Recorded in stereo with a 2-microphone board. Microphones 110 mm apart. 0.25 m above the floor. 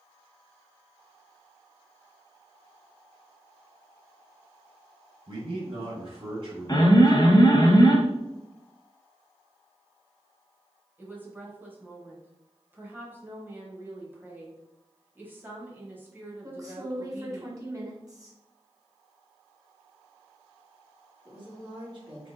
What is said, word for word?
We need not refer to It was a breathless moment. Perhaps no man really prayed. If some, in a spirit of devout slowly for twenty minutes. It was a large bedroom.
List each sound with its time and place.
5.3 s a man speaking: 55° right (ahead or behind), 1.6 m; by 7.5 s 40° right (ahead or behind), 1.8 m
6.7 s an alarm: 35° left (ahead or behind), 1.0 m
11.0 s a woman speaking: 20° right (ahead or behind), 1.3 m
16.4 s a woman speaking: 35° right (ahead or behind), 1.6 m
21.2 s a woman speaking: 50° right (ahead or behind), 2 m